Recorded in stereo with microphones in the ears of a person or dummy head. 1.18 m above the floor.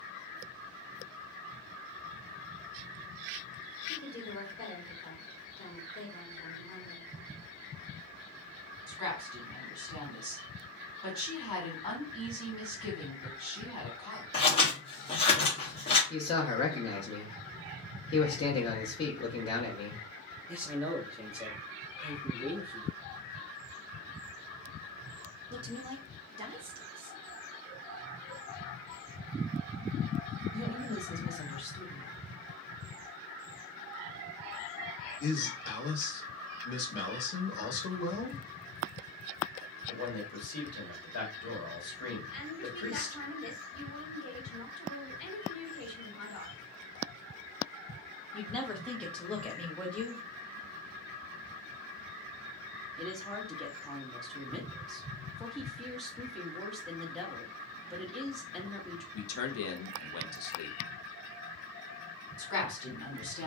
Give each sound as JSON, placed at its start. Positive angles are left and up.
{"t": 3.9, "sound": "a woman speaking", "side_deg": 30, "distance_m": 1.2}
{"t": 8.9, "sound": "a woman speaking", "side_deg": 25, "distance_m": 1.5}
{"t": 14.3, "sound": "scissors", "side_deg": 25, "distance_m": 0.6}
{"t": 16.1, "sound": "a man speaking", "side_deg": 20, "distance_m": 0.7}
{"t": 20.5, "sound": "a man speaking", "side_deg": -15, "distance_m": 1.0}
{"t": 25.5, "sound": "a woman speaking", "side_deg": -30, "distance_m": 0.6}
{"t": 30.5, "sound": "a woman speaking", "side_deg": 30, "distance_m": 0.7}
{"t": 35.2, "sound": "a man speaking", "side_deg": 55, "distance_m": 1.2}
{"t": 39.9, "sound": "a man speaking", "side_deg": 75, "distance_m": 1.3}
{"t": 42.3, "sound": "a woman speaking", "side_deg": 75, "distance_m": 1.4}
{"t": 48.3, "sound": "a woman speaking", "side_deg": 10, "distance_m": 0.7}
{"t": 53.0, "sound": "a woman speaking", "side_deg": 5, "distance_m": 0.6}
{"t": 59.1, "sound": "a man speaking", "side_deg": 70, "distance_m": 0.7}
{"t": 62.4, "sound": "a woman speaking", "side_deg": 65, "distance_m": 1.6}